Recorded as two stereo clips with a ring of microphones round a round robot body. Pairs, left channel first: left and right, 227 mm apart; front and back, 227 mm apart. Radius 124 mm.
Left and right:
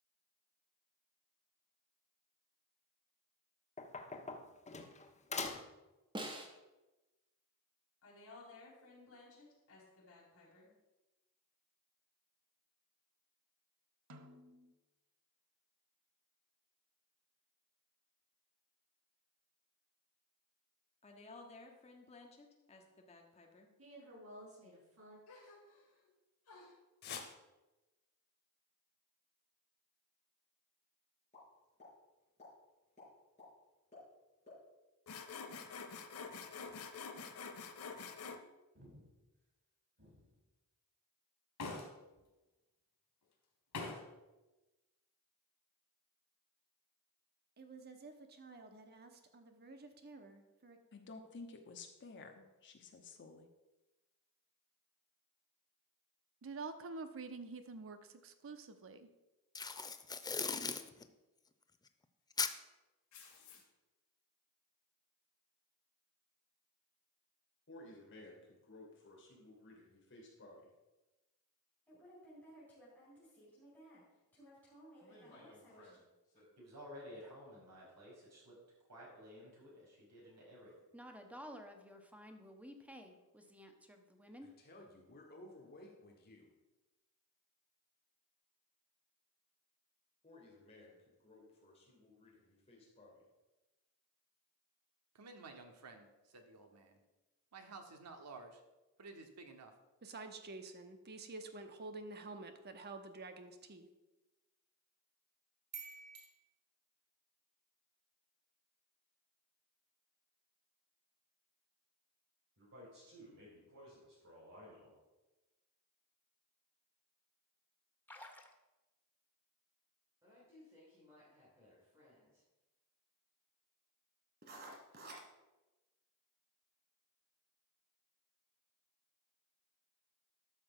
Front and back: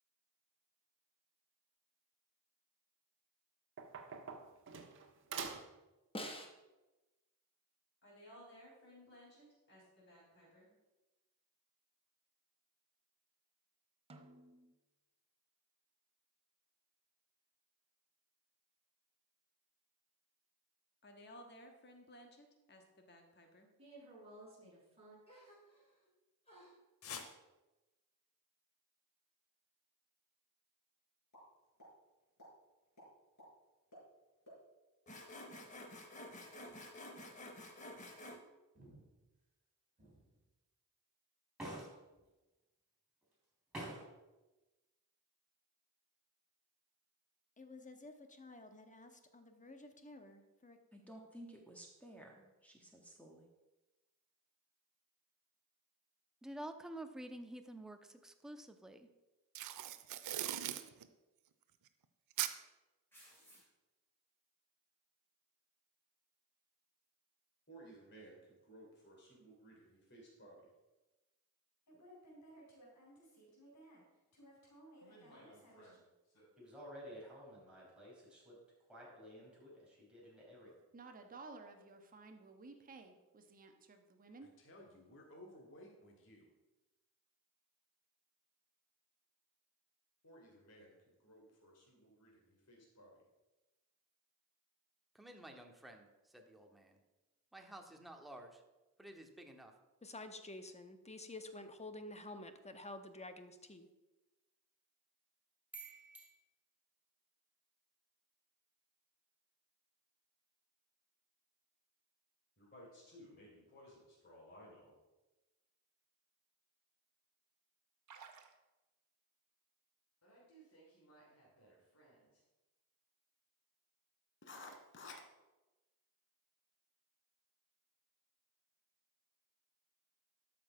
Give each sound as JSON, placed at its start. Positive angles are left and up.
{"t": 3.8, "sound": "knocking", "azimuth_deg": 150, "distance_m": 1.1}
{"t": 6.2, "sound": "a snare drum", "azimuth_deg": -40, "distance_m": 1.1}
{"t": 8.0, "sound": "a woman speaking", "azimuth_deg": 50, "distance_m": 4.5}
{"t": 14.1, "sound": "a snare drum", "azimuth_deg": -115, "distance_m": 0.9}
{"t": 21.0, "sound": "a woman speaking", "azimuth_deg": 30, "distance_m": 1.3}
{"t": 23.8, "sound": "a woman speaking", "azimuth_deg": -115, "distance_m": 6.0}
{"t": 25.3, "sound": "a gasp", "azimuth_deg": 65, "distance_m": 3.0}
{"t": 27.0, "sound": "a whoosh", "azimuth_deg": 35, "distance_m": 0.7}
{"t": 31.3, "sound": "a pop", "azimuth_deg": 25, "distance_m": 5.0}
{"t": 35.1, "sound": "sawing", "azimuth_deg": 60, "distance_m": 0.6}
{"t": 38.8, "sound": "breathing", "azimuth_deg": -125, "distance_m": 5.5}
{"t": 41.6, "sound": "a door slam", "azimuth_deg": 90, "distance_m": 3.0}
{"t": 47.6, "sound": "a woman speaking", "azimuth_deg": -50, "distance_m": 1.0}
{"t": 50.9, "sound": "a woman speaking", "azimuth_deg": 85, "distance_m": 1.0}
{"t": 56.4, "sound": "a woman speaking", "azimuth_deg": -90, "distance_m": 0.8}
{"t": 59.5, "sound": "tape being pulled", "azimuth_deg": 165, "distance_m": 0.6}
{"t": 63.1, "sound": "tearing paper", "azimuth_deg": 80, "distance_m": 2.5}
{"t": 67.7, "sound": "a man speaking", "azimuth_deg": 45, "distance_m": 3.0}
{"t": 71.9, "sound": "a woman speaking", "azimuth_deg": 5, "distance_m": 4.5}
{"t": 75.0, "sound": "a man speaking", "azimuth_deg": 20, "distance_m": 5.5}
{"t": 76.6, "sound": "a man speaking", "azimuth_deg": -95, "distance_m": 5.5}
{"t": 80.9, "sound": "a woman speaking", "azimuth_deg": -170, "distance_m": 1.1}
{"t": 84.4, "sound": "a man speaking", "azimuth_deg": 40, "distance_m": 1.4}
{"t": 90.2, "sound": "a man speaking", "azimuth_deg": 25, "distance_m": 2.5}
{"t": 95.2, "sound": "a man speaking", "azimuth_deg": -90, "distance_m": 1.3}
{"t": 100.0, "sound": "a woman speaking", "azimuth_deg": -55, "distance_m": 0.8}
{"t": 105.7, "sound": "a chime", "azimuth_deg": -95, "distance_m": 2.5}
{"t": 112.6, "sound": "a man speaking", "azimuth_deg": -45, "distance_m": 3.0}
{"t": 118.1, "sound": "a splash", "azimuth_deg": 175, "distance_m": 1.2}
{"t": 120.2, "sound": "a woman speaking", "azimuth_deg": -10, "distance_m": 2.5}
{"t": 124.4, "sound": "writing", "azimuth_deg": -35, "distance_m": 1.2}